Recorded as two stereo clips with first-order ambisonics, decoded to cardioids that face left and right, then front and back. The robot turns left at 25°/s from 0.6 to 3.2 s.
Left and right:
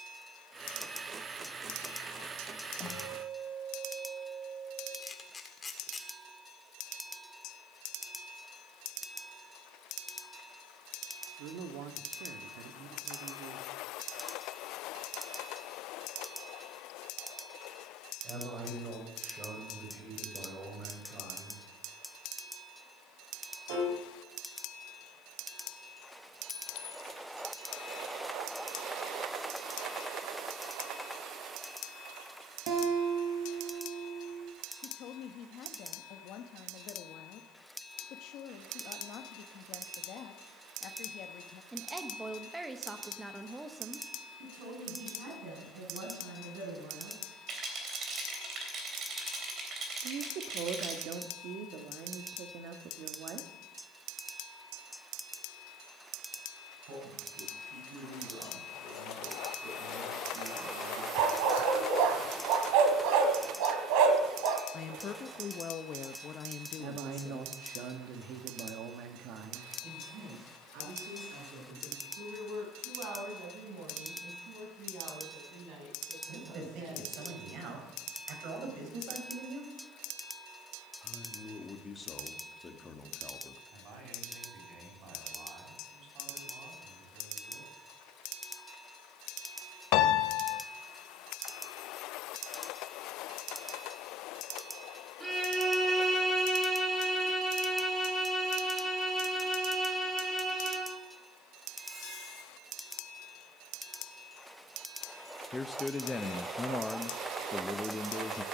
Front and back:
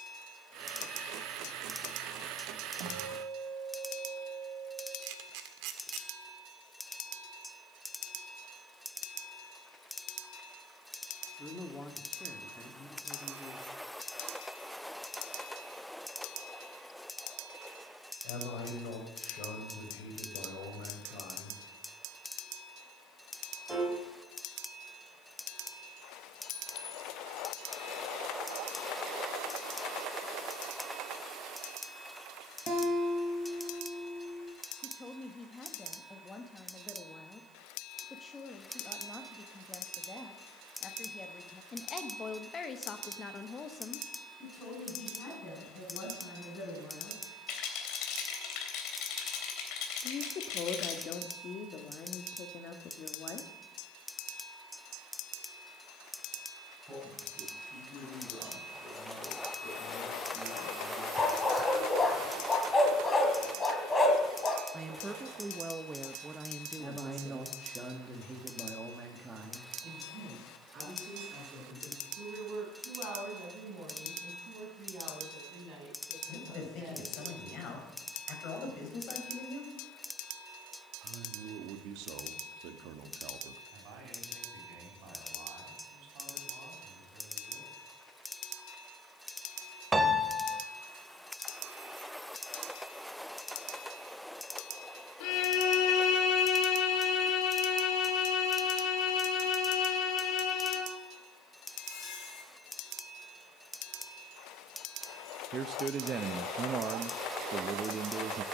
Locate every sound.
2.8 s a guitar: 165° left, 2 m; by 4.9 s 155° left, 2 m
5.0 s a camera shutter: 165° left, 1.4 m
11.4 s a man speaking: 80° right, 1.6 m
18.2 s a man speaking: 30° right, 5 m
23.7 s a piano: 100° right, 5 m
26.5 s a clink: 50° left, 2 m
32.7 s a guitar: 110° right, 4 m
34.8 s a woman speaking: 75° left, 1.1 m
41.7 s a woman speaking: 25° right, 1.0 m
44.4 s a woman speaking: 75° right, 7.5 m
47.5 s a rattle: 30° right, 3.5 m
50.0 s a woman speaking: 50° right, 1.2 m
56.9 s a man speaking: 100° right, 6.5 m
61.1 s a dog barking: 80° right, 2 m
64.7 s a woman speaking: 115° left, 0.6 m
66.8 s a man speaking: 110° right, 1.6 m
69.8 s a woman speaking: 120° right, 9 m
72.2 s a woman speaking: 130° right, 6 m
76.3 s a man speaking: 50° right, 4 m
81.0 s a man speaking: 165° left, 1.3 m
83.7 s a man speaking: 140° right, 6 m
89.9 s a piano: 100° left, 0.9 m
95.2 s a violin: 15° right, 3 m
101.8 s a squeak: 20° right, 5 m
105.5 s a man speaking: 160° left, 0.5 m